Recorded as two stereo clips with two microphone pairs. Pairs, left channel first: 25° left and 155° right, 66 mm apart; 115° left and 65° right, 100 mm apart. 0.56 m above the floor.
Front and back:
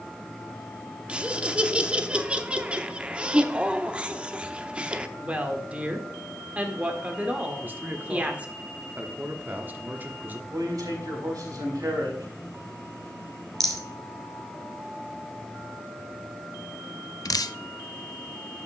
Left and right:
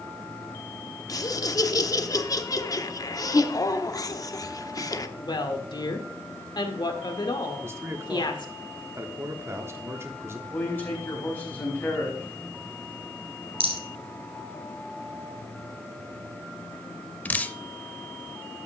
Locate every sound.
1.1 s laughter: 140° left, 0.8 m
5.2 s a woman speaking: 140° left, 1.5 m
7.6 s a man speaking: 110° right, 1.1 m
10.5 s a man speaking: straight behind, 4.5 m
13.6 s a rattle: 60° right, 2.0 m
17.2 s dripping: 40° left, 0.5 m